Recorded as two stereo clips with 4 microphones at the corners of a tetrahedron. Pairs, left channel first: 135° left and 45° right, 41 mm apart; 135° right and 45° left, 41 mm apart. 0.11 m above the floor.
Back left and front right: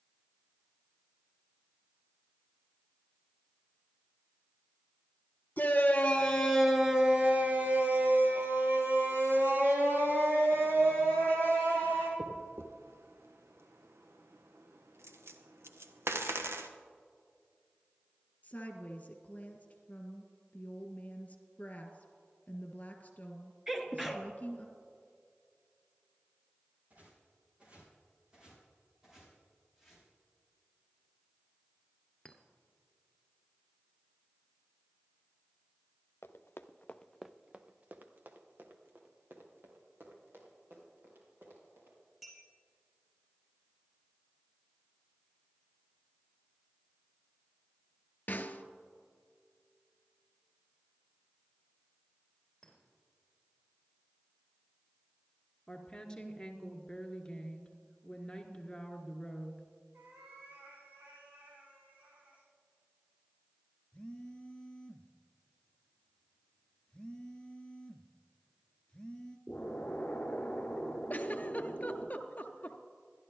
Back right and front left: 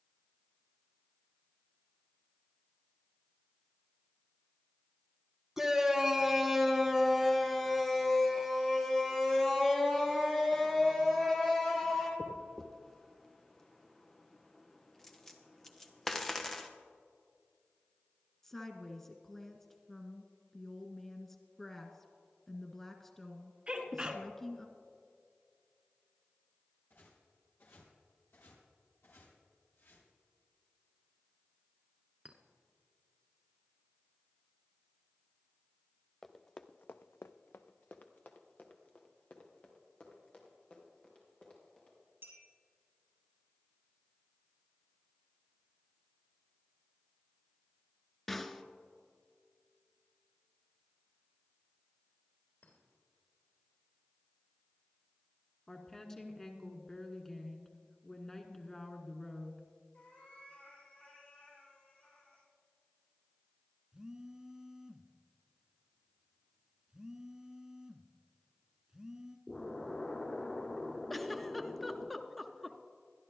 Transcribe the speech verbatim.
Sideways it glanced from the old man's grasp, and the black stone was striking up. Our panting ankle barely gained when night devoured the road.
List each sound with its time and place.
5.6 s a shout: 120° left, 1.3 m; by 12.1 s 55° right, 5 m
12.2 s a dropped coin: 55° right, 1.2 m
18.4 s a woman speaking: 145° left, 1.5 m
23.7 s a sneeze: 25° left, 1.1 m
26.9 s footsteps: 100° right, 5 m; by 30.1 s 135° right, 5 m
32.2 s a clink: 70° left, 1.0 m
36.2 s running footsteps: 145° left, 0.9 m; by 42.1 s 75° right, 5 m
42.2 s a clink: 35° left, 3.5 m
48.3 s a snare drum: 145° left, 0.6 m
52.6 s a clink: 155° right, 3.5 m
55.7 s a woman speaking: 165° left, 1.2 m
59.9 s a cat meowing: 80° right, 2.5 m
63.9 s a phone buzzing: 95° left, 0.7 m
69.5 s an explosion: 155° left, 0.9 m
71.1 s a giggle: 140° left, 0.6 m